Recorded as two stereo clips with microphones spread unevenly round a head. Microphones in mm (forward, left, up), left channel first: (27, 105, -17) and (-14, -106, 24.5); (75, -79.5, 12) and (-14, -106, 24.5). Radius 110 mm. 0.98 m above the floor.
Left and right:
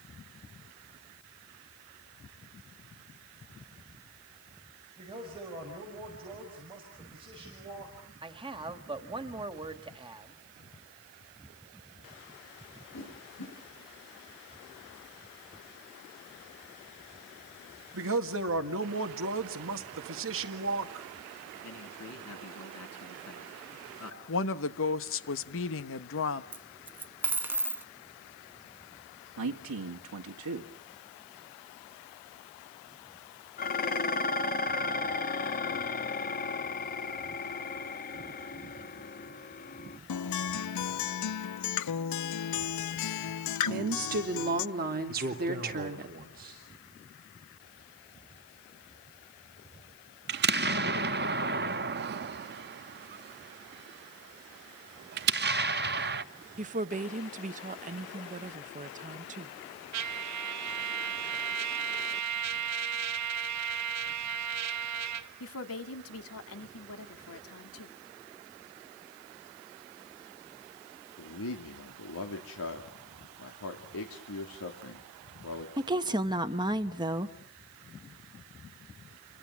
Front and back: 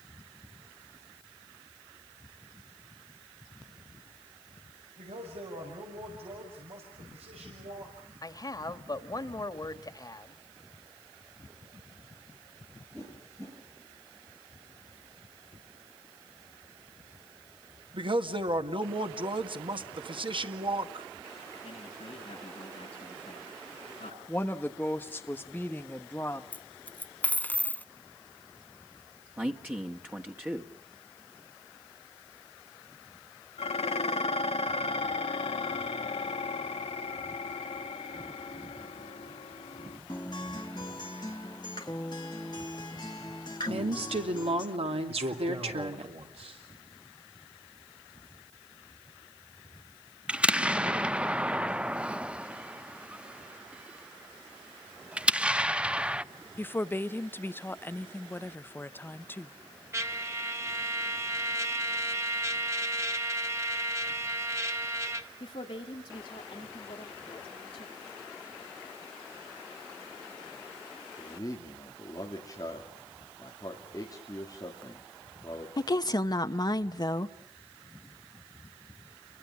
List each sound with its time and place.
5.0 s a man speaking: 170° right, 5.5 m
8.2 s a man speaking: 30° right, 1.8 m
12.9 s a whoosh: 115° left, 9 m
17.9 s a man speaking: 135° right, 1.9 m
21.6 s a man speaking: 55° left, 8.5 m
24.3 s a woman speaking: 90° left, 1.1 m
26.5 s a dropped coin: 55° right, 0.9 m
29.4 s a man speaking: 90° right, 1.4 m
33.6 s dishes clattering: 30° left, 1.3 m
40.1 s a guitar: 90° left, 0.6 m
43.7 s a woman speaking: 155° right, 2.5 m
45.1 s a man speaking: 155° right, 3 m
50.3 s an explosion: 90° right, 0.6 m
56.6 s a woman speaking: 45° right, 0.9 m
59.9 s a trumpet: 105° right, 1.4 m
65.4 s a woman speaking: 60° left, 2 m
71.2 s a man speaking: 80° left, 2.5 m
75.8 s a woman speaking: 25° right, 0.9 m